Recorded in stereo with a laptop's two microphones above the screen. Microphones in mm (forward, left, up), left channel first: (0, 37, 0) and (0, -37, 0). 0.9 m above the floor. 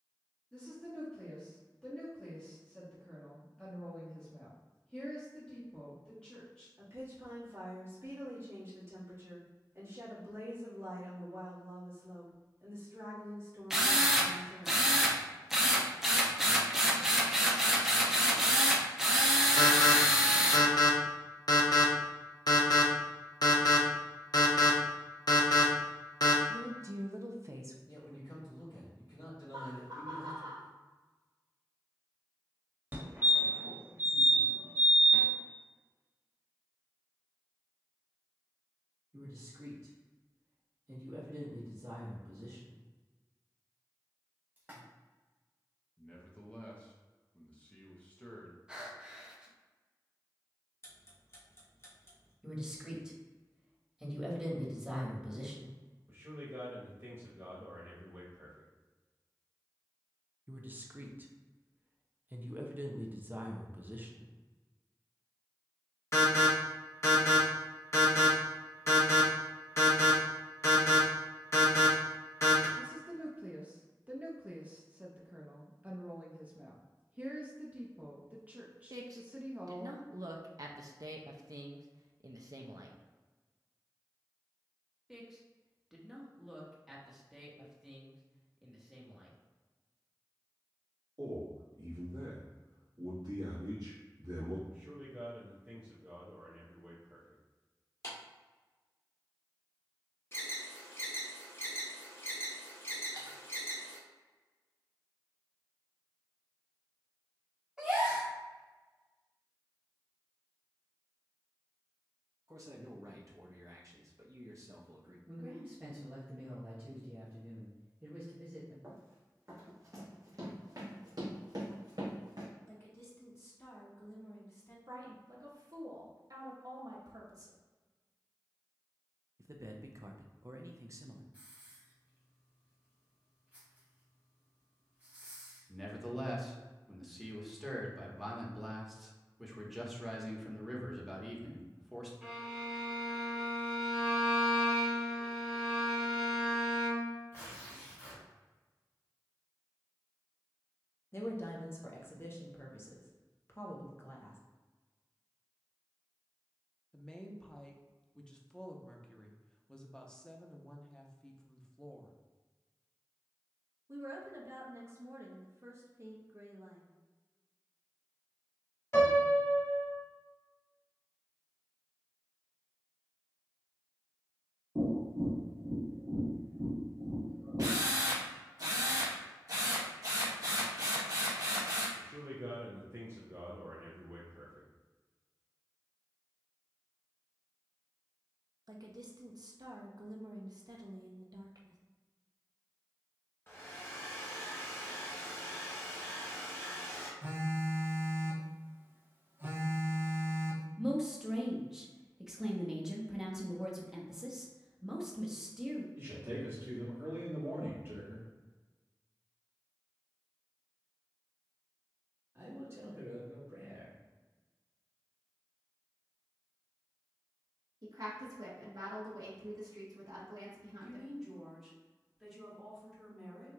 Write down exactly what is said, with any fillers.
This is the nucleus, the nucleus, said the colonel, unrolling his map. Here is the depot, the church. A pitch-pine fire speedily changed the temperature and shed a blaze of light on the wild lava slope and the straggling storm. Your dear little face. Yet when you come to look at it, you cannot deny that you do have to... You are discreet, and you evidently desire a position. Nevertheless, when the sea was stirred... You are discreet, and you evidently desire a position. Well, surely God and the things of God are in every way perfect. You are discreet, and you evidently desire a position. The nucleus, said the colonel, unrolling his map. Here is the depot, the church, Hicks the city hall. Did not look at the state of things in the same light. Hicks did not look at the state of things in the same light. Or, even there, would the adage, there was... Well, surely God and the things of God are in every way perfect. Of course, I have no right to order your actions, but you yourself will agree. When Graham Spencer left the mill that Tuesday afternoon, it was to visit a... Like a distant star glimmering steadily. Frightened, like a fool, out of all my purposes. If the bed be carpet, or anything similar. Nevertheless, when the sea was stirred by violent blasts, which were just rising from the rivers about evening, forced... They were diamonds for exhibition purposes, probably glass. The main pipe, which is full of mercury, was about seven and one half feet from the floor. We were up and about next morning in the first faint gray light. Surely God and the things of God are in every way perfect. Like a distant star glimmering steadily in the darkness. Most strange, exclaimed the Major, pronouncing the words with emphasis. Most mysterious. You shall take us to them early in the morning, Jerker. I will tell her of your prayer. He cracked his whip and rattled away through the streets without a glance behind him. You mean, George, that you have offered her marriage?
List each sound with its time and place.
0.5 s a woman speaking: 10° left (ahead or behind), 1.0 m
6.8 s a woman speaking: 40° right (ahead or behind), 1.7 m
13.7 s a drill: 5° right (ahead or behind), 0.6 m
19.6 s an alarm: 65° left (ahead or behind), 0.7 m
26.5 s a woman speaking: 45° right (ahead or behind), 0.6 m
27.9 s a man speaking: 65° left (ahead or behind), 1.8 m
29.5 s laughter: 65° right (ahead or behind), 0.9 m
32.9 s a fire alarm: 25° right (ahead or behind), 1.3 m
39.1 s a man speaking: 45° right (ahead or behind), 1.6 m
44.6 s a splash: 30° right (ahead or behind), 1.3 m
46.0 s a man speaking: 15° left (ahead or behind), 0.8 m
48.7 s breathing: 15° right (ahead or behind), 0.6 m
50.8 s ticking: 35° left (ahead or behind), 1.0 m
52.4 s a man speaking: 5° right (ahead or behind), 1.3 m
56.1 s a man speaking: 30° right (ahead or behind), 1.1 m
60.5 s a man speaking: 25° right (ahead or behind), 0.5 m
66.1 s an alarm: 40° left (ahead or behind), 1.7 m
72.8 s a woman speaking: 20° right (ahead or behind), 0.6 m
78.9 s a man speaking: 55° right (ahead or behind), 0.5 m
85.1 s a man speaking: centre (ahead or behind), 1.0 m
91.2 s a man speaking: 65° right (ahead or behind), 1.5 m
94.7 s a man speaking: 20° right (ahead or behind), 0.6 m
98.0 s a clap: 50° left (ahead or behind), 1.6 m
100.3 s an alarm: 35° left (ahead or behind), 0.9 m
103.1 s a splash: 60° right (ahead or behind), 1.0 m
107.8 s a gasp: 15° right (ahead or behind), 1.3 m
112.5 s a man speaking: 45° right (ahead or behind), 0.9 m
115.3 s a man speaking: 25° right (ahead or behind), 0.8 m
118.8 s running footsteps: 35° right (ahead or behind), 1.9 m; by 122.5 s 70° right (ahead or behind), 2.5 m
122.7 s a woman speaking: 40° left (ahead or behind), 1.5 m
124.9 s a woman speaking: 55° right (ahead or behind), 1.1 m
129.4 s a man speaking: 45° right (ahead or behind), 0.5 m
131.3 s a hiss: 20° right (ahead or behind), 1.9 m
135.7 s a man speaking: centre (ahead or behind), 1.1 m
142.2 s a violin: 15° right (ahead or behind), 1.2 m
147.3 s tearing paper: 35° left (ahead or behind), 1.1 m
151.1 s a woman speaking: 35° left (ahead or behind), 0.7 m
156.9 s a woman speaking: 10° left (ahead or behind), 0.8 m
163.9 s a woman speaking: 40° right (ahead or behind), 0.9 m
168.9 s a piano: 40° left (ahead or behind), 1.9 m
174.8 s tapping: 35° right (ahead or behind), 1.4 m
177.6 s a drill: 60° right (ahead or behind), 1.9 m
181.9 s a man speaking: 35° right (ahead or behind), 0.6 m
188.7 s a woman speaking: 60° right (ahead or behind), 0.7 m
193.5 s a hair dryer: 30° left (ahead or behind), 1.0 m
197.2 s a phone buzzing: 30° right (ahead or behind), 0.7 m
200.8 s a woman speaking: 5° right (ahead or behind), 0.9 m
205.9 s a man speaking: 35° right (ahead or behind), 1.2 m
212.3 s a man speaking: 35° right (ahead or behind), 1.6 m
217.8 s a woman speaking: 60° right (ahead or behind), 1.3 m
220.8 s a woman speaking: 5° right (ahead or behind), 1.5 m